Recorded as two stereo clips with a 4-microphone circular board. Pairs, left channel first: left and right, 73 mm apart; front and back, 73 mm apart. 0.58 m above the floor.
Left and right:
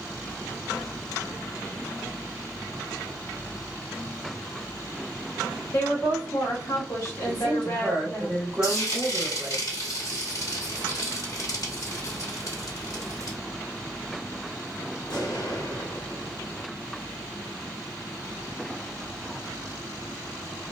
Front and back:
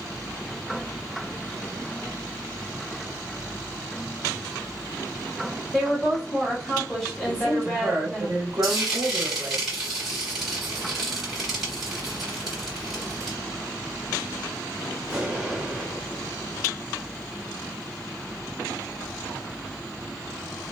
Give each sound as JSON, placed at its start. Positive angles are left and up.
{"t": 5.7, "sound": "a woman speaking", "azimuth_deg": 85, "distance_m": 1.8}
{"t": 7.3, "sound": "a woman speaking", "azimuth_deg": -155, "distance_m": 1.1}
{"t": 8.6, "sound": "frying", "azimuth_deg": 95, "distance_m": 2.0}
{"t": 15.1, "sound": "an explosion", "azimuth_deg": 110, "distance_m": 1.7}